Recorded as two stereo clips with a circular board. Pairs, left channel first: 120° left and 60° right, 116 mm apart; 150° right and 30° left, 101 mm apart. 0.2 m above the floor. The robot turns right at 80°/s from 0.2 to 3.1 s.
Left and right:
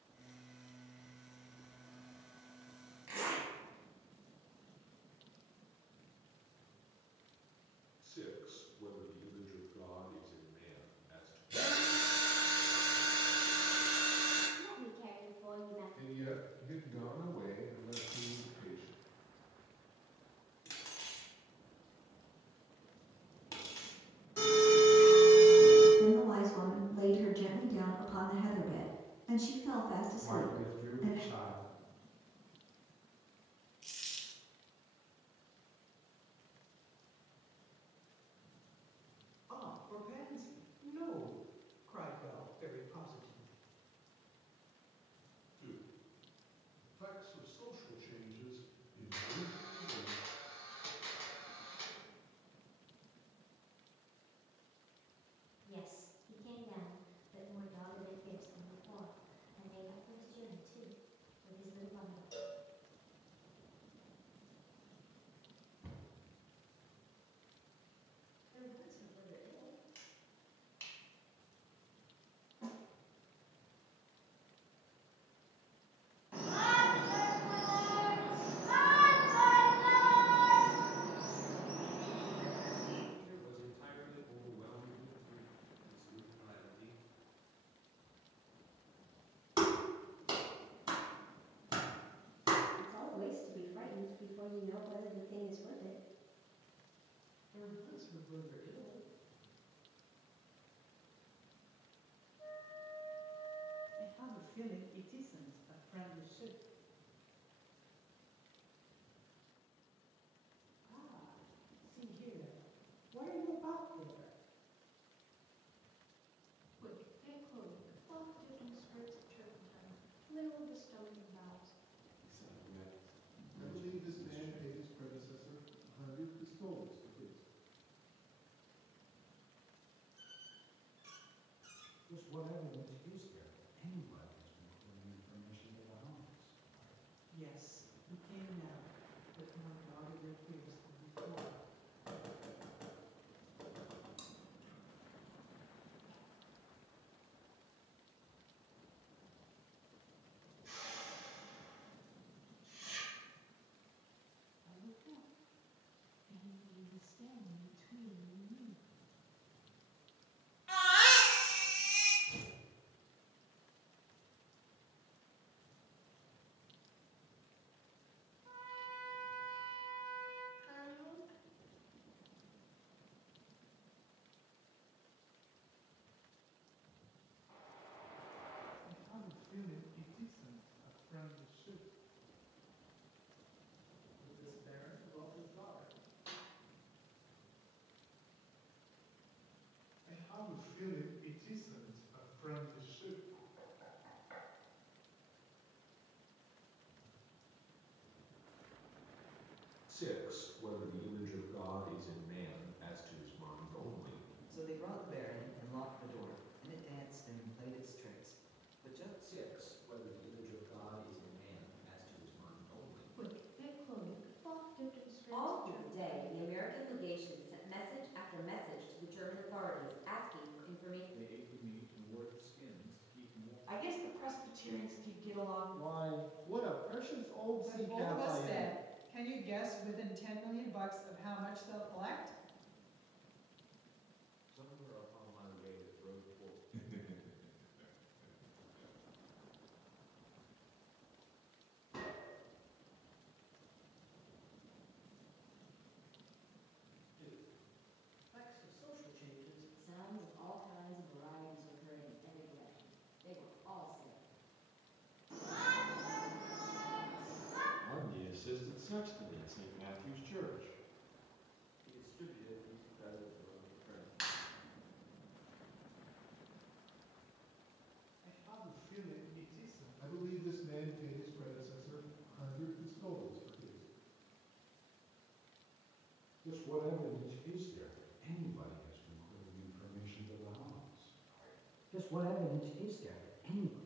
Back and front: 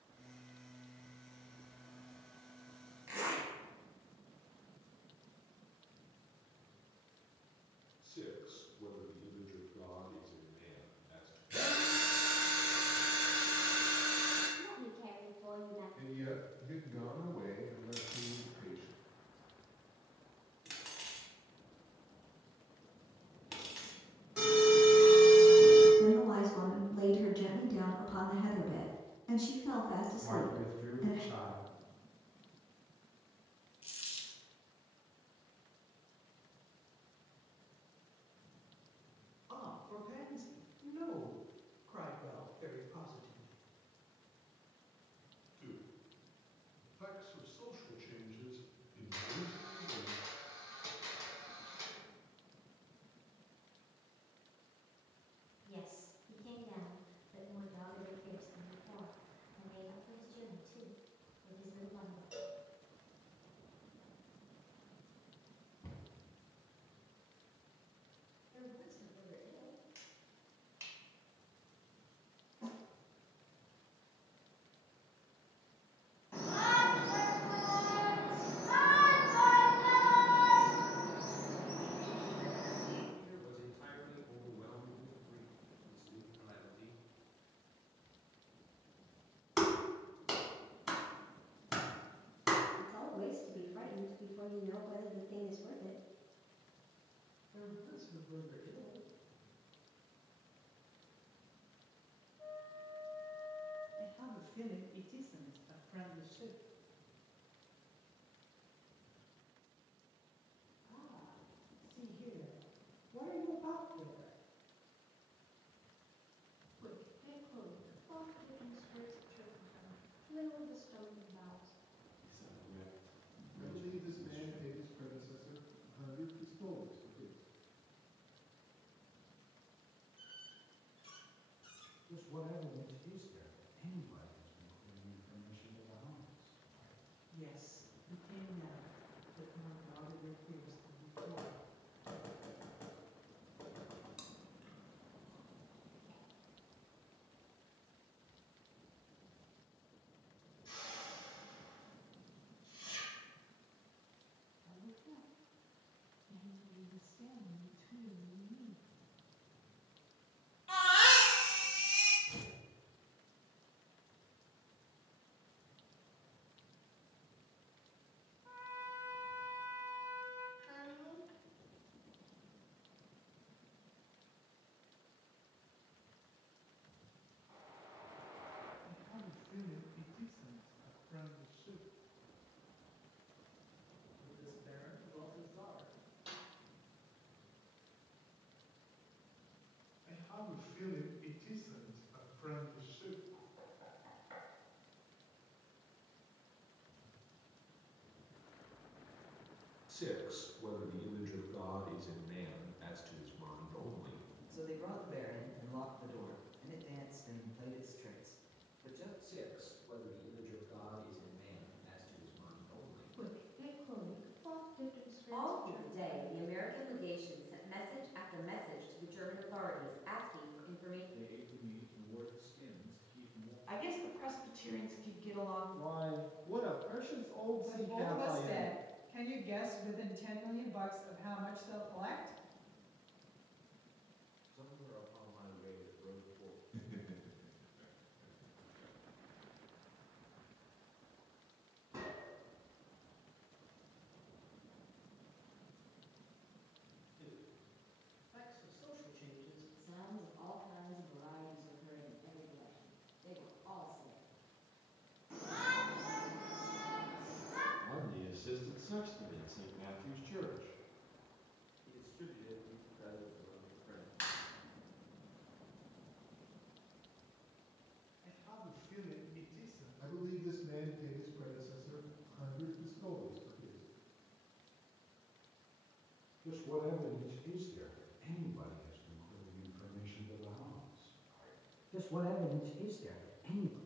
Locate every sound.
3.1 s a zipper: 10° right, 1.3 m; by 3.5 s 5° right, 1.3 m
8.0 s a man speaking: 155° right, 1.6 m
11.5 s a drill: 35° right, 1.8 m
14.6 s a woman speaking: straight ahead, 1.5 m
16.0 s a man speaking: 90° left, 0.9 m
17.9 s cutlery clinking: 115° left, 0.8 m
24.4 s an alarm: 100° left, 1.8 m
26.0 s a woman speaking: 170° left, 1.7 m
30.2 s a man speaking: 15° right, 1.9 m
33.8 s a dropped coin: 155° right, 0.5 m
39.5 s a woman speaking: 15° left, 1.9 m
45.6 s a man speaking: 135° left, 2.0 m
49.1 s a camera shutter: 50° left, 1.9 m
55.6 s a woman speaking: 150° left, 1.5 m
62.3 s a cowbell: 100° left, 0.7 m
65.8 s a cupboard door: 125° right, 1.8 m
68.5 s a woman speaking: 65° right, 1.7 m
70.0 s a finger snap: 65° left, 1.2 m
72.6 s a snare drum: 10° right, 1.8 m
76.3 s a shout: 120° right, 1.4 m
83.1 s a man speaking: 85° right, 1.0 m
89.6 s a clap: 55° right, 1.1 m
92.8 s a woman speaking: 40° right, 2.0 m
97.5 s a woman speaking: 35° left, 1.9 m
102.4 s a flute: 100° left, 0.7 m
104.0 s a man speaking: straight ahead, 1.5 m
110.8 s a woman speaking: 165° right, 1.8 m
116.8 s a woman speaking: 35° left, 1.6 m
122.2 s a man speaking: 20° right, 1.1 m
123.6 s a man speaking: 10° left, 1.1 m
130.2 s a squeak: 125° right, 0.8 m
132.1 s a man speaking: 160° left, 1.5 m
137.3 s a woman speaking: 135° right, 1.9 m
141.2 s knocking: 130° right, 0.7 m
144.2 s chewing: 110° left, 1.0 m
150.7 s a whoosh: 145° right, 1.5 m
154.7 s a woman speaking: 150° right, 1.0 m
160.7 s a baby crying: 155° right, 1.3 m
162.3 s tearing paper: 120° left, 0.5 m
168.4 s a trumpet: 30° right, 0.5 m
170.6 s a child speaking: 135° left, 0.5 m
177.5 s a whoosh: 65° left, 0.7 m
178.8 s a man speaking: 165° left, 1.1 m
184.2 s a man speaking: 90° left, 1.2 m
186.3 s a snare drum: 10° left, 2.0 m
190.0 s a man speaking: 145° left, 1.6 m
193.3 s knocking: 5° left, 1.6 m
199.9 s a man speaking: 120° left, 1.1 m
204.5 s a man speaking: 50° left, 1.0 m
209.2 s a man speaking: 140° right, 1.8 m
213.2 s a woman speaking: 50° left, 1.1 m
215.3 s a woman speaking: 95° left, 1.1 m
221.1 s a man speaking: 10° right, 1.6 m
223.7 s a woman speaking: 75° right, 1.2 m
225.8 s a man speaking: 175° left, 1.0 m
227.7 s a woman speaking: 30° left, 1.1 m
234.5 s a man speaking: 50° left, 1.0 m
236.7 s laughter: 5° left, 1.8 m
241.9 s a gunshot: 30° left, 1.1 m
247.2 s a man speaking: 150° left, 1.7 m
249.8 s a woman speaking: 5° left, 1.5 m
255.3 s a shout: 40° right, 1.8 m
257.8 s a man speaking: 15° right, 1.3 m
261.9 s a man speaking: 170° left, 1.5 m
264.2 s a clap: 140° right, 0.8 m
268.2 s a man speaking: 60° right, 1.4 m
270.0 s a man speaking: 55° left, 1.6 m
276.4 s a man speaking: 35° right, 1.8 m
281.9 s a man speaking: straight behind, 1.2 m